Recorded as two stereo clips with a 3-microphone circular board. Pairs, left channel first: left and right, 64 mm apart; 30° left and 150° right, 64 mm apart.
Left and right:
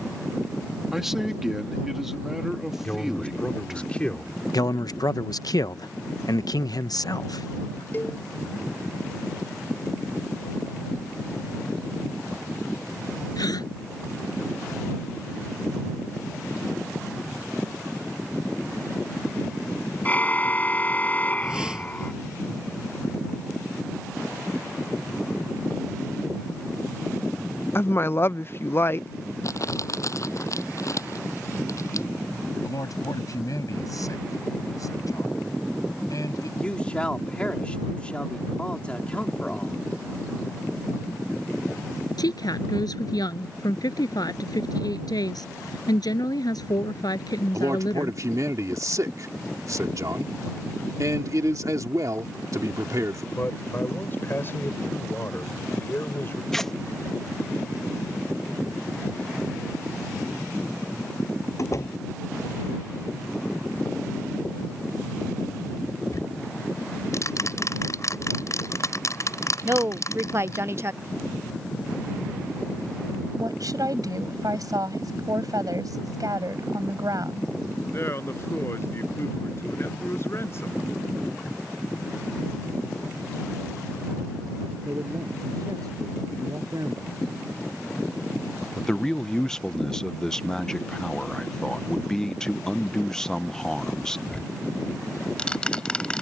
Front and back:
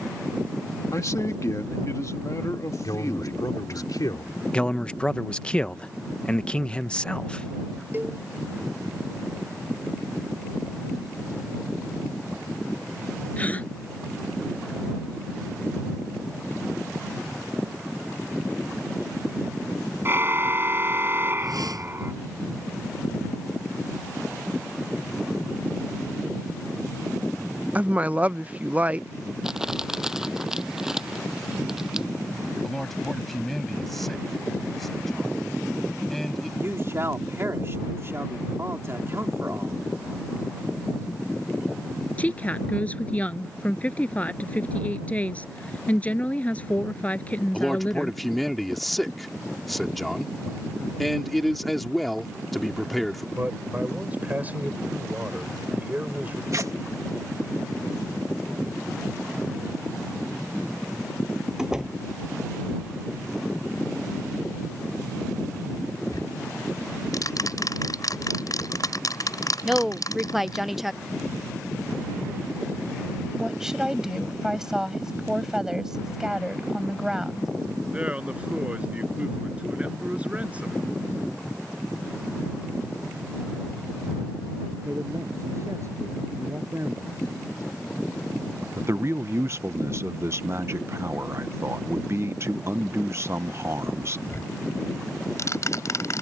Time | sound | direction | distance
0.9 | a man speaking | 5° right | ?
2.8 | a man speaking | 20° left | ?
4.5 | a man speaking | 105° left | ?
7.9 | a cowbell | 150° left | ?
13.4 | a gasp | 95° left | ?
20.1 | a car horn | 155° left | ?
21.4 | a whoosh | 165° right | ?
27.8 | a woman speaking | 140° left | ?
29.4 | crumpling | 125° left | ?
32.6 | a man speaking | 115° left | ?
36.6 | a man speaking | 160° left | ?
42.2 | a woman speaking | 95° left | ?
47.5 | a man speaking | 60° right | ?
53.4 | a man speaking | 145° left | ?
56.5 | tearing paper | 175° left | ?
61.6 | a door slam | 130° left | ?
66.1 | ticking | 50° left | ?
69.7 | a woman speaking | 65° right | ?
73.4 | a woman speaking | 70° right | ?
77.9 | a man speaking | 140° left | ?
84.8 | a man speaking | 110° right | ?
88.8 | a man speaking | 170° left | ?
94.3 | ticking | 20° left | ?